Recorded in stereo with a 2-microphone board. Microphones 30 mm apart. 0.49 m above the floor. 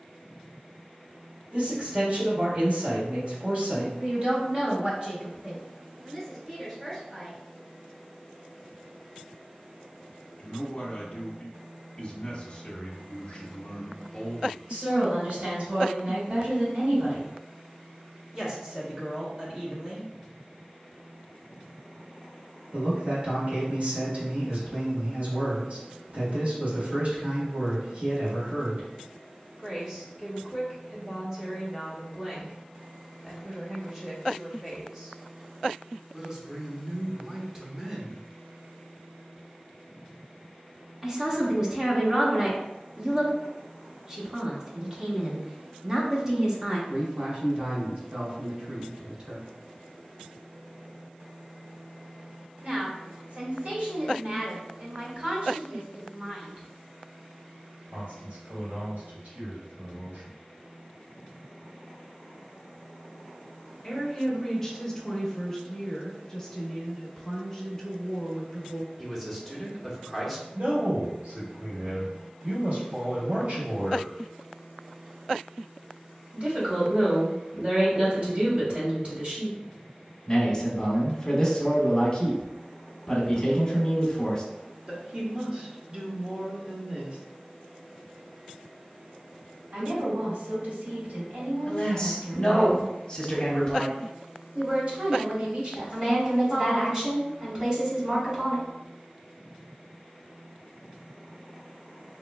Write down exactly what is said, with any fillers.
This extension of our insight makes foresight. So you don't know what Jacob thinks. And this is Peter's first fight. To know what I do is necessary that you should learn all of it. Cyril understands Void Connect better than anybody. Yes, said the girl unevenly. The look that Doc gave me said to me as plainly as words that this was the first kind word he had ever heard. Grace gave a quick, involuntary nod and blink, and put her handkerchief to her face. Let us bring new light to men. I saw something was terribly wrong when I... You look... She paused, and he came in, not lifting his eye. Three flashing diamonds fell from the tree to the turf. Now, sensation is matter, and my consciousness is mind. Constance colored almost to tears from emotion. Ere he had reached his twenty-first year, Justinian had plunged into war with the Volk. He was a student of Christ? No, said Queen Anne. You must fall in marching order. Difficult, no. There ain't nothing to do but tending to the sheep. Nay, said Balin, for this sword will I keep, but it be taken from me with force. But he must do more than this. I never was so deceived in anyone's Alas, no, Sister Anne replied. We were in China when they reached us. A man commits bad action and places his mark upon it.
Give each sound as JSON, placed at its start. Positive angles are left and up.
{"t": 1.5, "sound": "a man speaking", "side_deg": -50, "distance_m": 2.0}
{"t": 4.0, "sound": "a woman speaking", "side_deg": -45, "distance_m": 1.6}
{"t": 6.0, "sound": "a woman speaking", "side_deg": -5, "distance_m": 1.4}
{"t": 10.4, "sound": "a man speaking", "side_deg": 35, "distance_m": 0.9}
{"t": 14.7, "sound": "a woman speaking", "side_deg": -40, "distance_m": 1.4}
{"t": 18.3, "sound": "a man speaking", "side_deg": -25, "distance_m": 1.0}
{"t": 22.7, "sound": "a man speaking", "side_deg": -55, "distance_m": 1.6}
{"t": 29.6, "sound": "a woman speaking", "side_deg": -15, "distance_m": 1.0}
{"t": 36.1, "sound": "a man speaking", "side_deg": -20, "distance_m": 0.9}
{"t": 41.0, "sound": "a woman speaking", "side_deg": -25, "distance_m": 0.8}
{"t": 46.9, "sound": "a man speaking", "side_deg": -35, "distance_m": 0.9}
{"t": 52.6, "sound": "a woman speaking", "side_deg": -55, "distance_m": 1.9}
{"t": 57.9, "sound": "a man speaking", "side_deg": -55, "distance_m": 1.7}
{"t": 63.8, "sound": "a woman speaking", "side_deg": 15, "distance_m": 0.8}
{"t": 69.0, "sound": "a man speaking", "side_deg": -10, "distance_m": 0.9}
{"t": 70.5, "sound": "a man speaking", "side_deg": -50, "distance_m": 1.9}
{"t": 76.3, "sound": "a woman speaking", "side_deg": -45, "distance_m": 1.7}
{"t": 80.3, "sound": "a man speaking", "side_deg": 25, "distance_m": 1.0}
{"t": 84.9, "sound": "a woman speaking", "side_deg": -40, "distance_m": 1.0}
{"t": 89.7, "sound": "a woman speaking", "side_deg": -65, "distance_m": 1.8}
{"t": 91.7, "sound": "a man speaking", "side_deg": 25, "distance_m": 1.1}
{"t": 94.5, "sound": "a woman speaking", "side_deg": -45, "distance_m": 1.0}
{"t": 95.9, "sound": "a woman speaking", "side_deg": -25, "distance_m": 1.6}